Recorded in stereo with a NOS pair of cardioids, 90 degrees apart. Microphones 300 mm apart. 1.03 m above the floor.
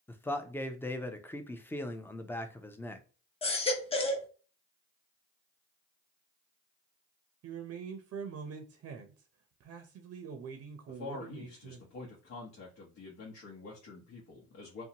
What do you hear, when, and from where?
0.1 s a man speaking: 5° left, 0.5 m
3.4 s a baby crying: 20° left, 0.6 m
7.4 s a man speaking: 55° right, 0.6 m
10.9 s a man speaking: 65° left, 1.0 m